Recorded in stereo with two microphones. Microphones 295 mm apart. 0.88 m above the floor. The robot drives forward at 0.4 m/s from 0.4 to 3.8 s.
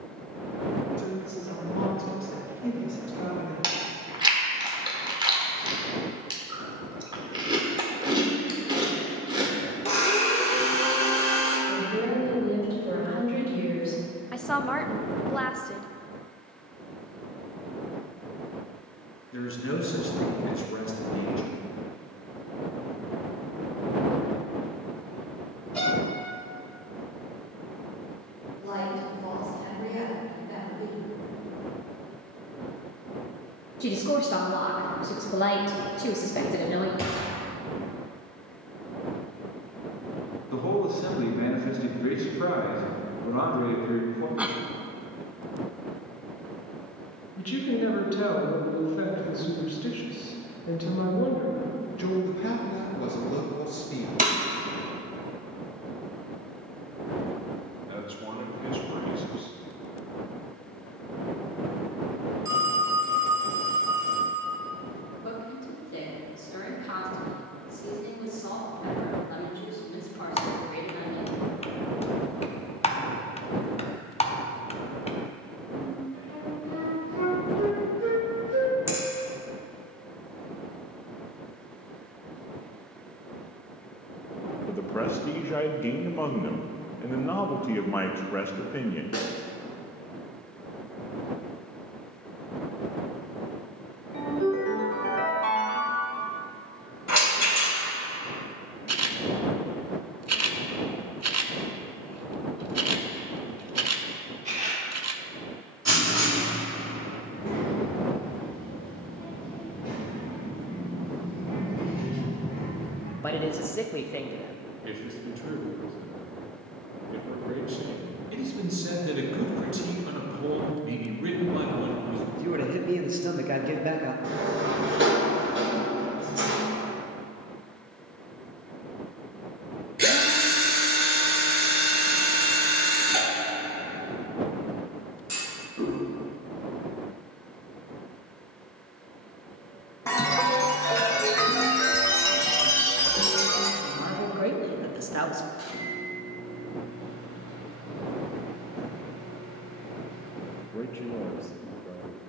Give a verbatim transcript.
Services are not listed in this extravagance. They barely lived for a hundred years. I saw Martin, blasted. There is no such thing as rest in nature. Light false Henrietta in Valley. She discoursed on Locke. She was polite. She was suspected annoyance. The whole assembly manifested great surprise, but Andre appeared quiet. But you can never tell what will affect the superstitious until I wonder. Joel, the Papalat was a local steal. That's one of his phrases. Cook into thick, stirring constantly, seasoning with salt, pepper, lemon juice, minced parsley, grated onion. For the prestige I had gained among them, and the novelty of my expressed opinion. But it is a sickly thing to them. It has been true, it were great shame. It has been said that a good critique on a poem may be written by one who... If you were to hit me in the stomach, I'd give back up. House. Great yours.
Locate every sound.
1.0 s a woman speaking: 55° left (ahead or behind), 1.9 m; by 3.5 s 35° left (ahead or behind), 2.5 m
3.6 s chewing: 15° right (ahead or behind), 1.3 m
9.8 s a blender: 20° left (ahead or behind), 1.7 m
11.7 s a woman speaking: 30° right (ahead or behind), 3.5 m
14.3 s a woman speaking: 5° left (ahead or behind), 0.6 m
19.3 s a man speaking: 45° left (ahead or behind), 1.2 m
25.7 s a violin: 5° left (ahead or behind), 2.5 m
28.6 s a woman speaking: 40° right (ahead or behind), 3.5 m
33.8 s a woman speaking: 35° left (ahead or behind), 0.8 m
37.0 s a gunshot: 10° left (ahead or behind), 3 m
40.5 s a man speaking: 70° left (ahead or behind), 1.4 m
44.4 s a cough: 5° right (ahead or behind), 0.6 m
47.4 s a woman speaking: 50° left (ahead or behind), 1.4 m
52.2 s a man speaking: 40° left (ahead or behind), 0.9 m
54.2 s breaking glass: 25° right (ahead or behind), 1.7 m
57.9 s a man speaking: 15° right (ahead or behind), 1.3 m
62.5 s a phone ringing: 10° right (ahead or behind), 1.7 m
65.2 s a woman speaking: 60° left (ahead or behind), 2 m
70.4 s typing on a keyboard: 20° left (ahead or behind), 0.6 m
75.8 s a flute: 60° right (ahead or behind), 3.5 m
78.9 s a finger snap: 10° right (ahead or behind), 2 m
84.7 s a man speaking: 10° left (ahead or behind), 0.7 m
89.1 s a snare drum: 55° left (ahead or behind), 1.2 m
94.1 s a ringtone: 65° right (ahead or behind), 1.9 m
97.1 s a rattle: 85° left, 3 m
98.9 s a camera shutter: 60° right (ahead or behind), 0.6 m
104.5 s a camera shutter: 25° right (ahead or behind), 1.7 m
105.8 s writing: 60° right (ahead or behind), 2.5 m
107.2 s a child speaking: 15° left (ahead or behind), 2.5 m
113.2 s a man speaking: 10° left (ahead or behind), 0.7 m
114.8 s a man speaking: 45° right (ahead or behind), 1.3 m
118.3 s a man speaking: 45° right (ahead or behind), 1.3 m
122.3 s a man speaking: 30° right (ahead or behind), 0.8 m
124.2 s a sliding door: 40° right (ahead or behind), 1.1 m
130.0 s a drill: 30° right (ahead or behind), 1.4 m
135.3 s a clunk: 75° right (ahead or behind), 3 m
140.1 s a chime: 10° left (ahead or behind), 0.8 m
143.8 s a man speaking: 60° right (ahead or behind), 0.9 m
145.5 s a microwave: 60° right (ahead or behind), 3.5 m
150.7 s a man speaking: 10° left (ahead or behind), 0.6 m